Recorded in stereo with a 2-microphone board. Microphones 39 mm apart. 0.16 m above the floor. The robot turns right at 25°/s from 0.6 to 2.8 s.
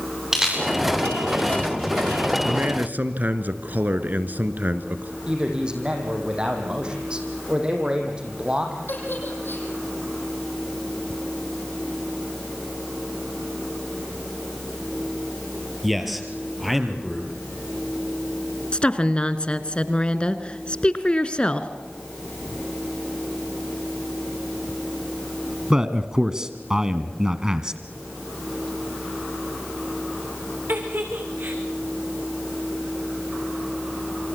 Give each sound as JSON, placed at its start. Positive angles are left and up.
{"t": 0.3, "sound": "a camera shutter", "side_deg": -10, "distance_m": 9.5}
{"t": 2.5, "sound": "a man speaking", "side_deg": -50, "distance_m": 2.0}
{"t": 5.3, "sound": "a man speaking", "side_deg": -25, "distance_m": 6.0}
{"t": 8.9, "sound": "a giggle", "side_deg": 65, "distance_m": 5.0}
{"t": 15.8, "sound": "a man speaking", "side_deg": -5, "distance_m": 3.5}
{"t": 18.7, "sound": "a woman speaking", "side_deg": 25, "distance_m": 1.7}
{"t": 25.7, "sound": "a man speaking", "side_deg": -20, "distance_m": 1.3}
{"t": 30.7, "sound": "a giggle", "side_deg": -60, "distance_m": 4.5}